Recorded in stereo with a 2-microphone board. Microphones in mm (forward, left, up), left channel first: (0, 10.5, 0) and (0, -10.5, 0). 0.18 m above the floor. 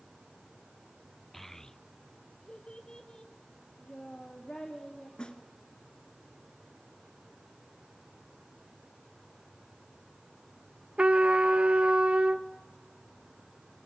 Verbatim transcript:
You're running.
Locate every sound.
1.3 s a child speaking: 10° left (ahead or behind), 0.6 m; by 5.1 s 50° left (ahead or behind), 5 m
5.2 s a snare drum: 50° left (ahead or behind), 1.8 m
11.0 s a trumpet: 75° right (ahead or behind), 1.0 m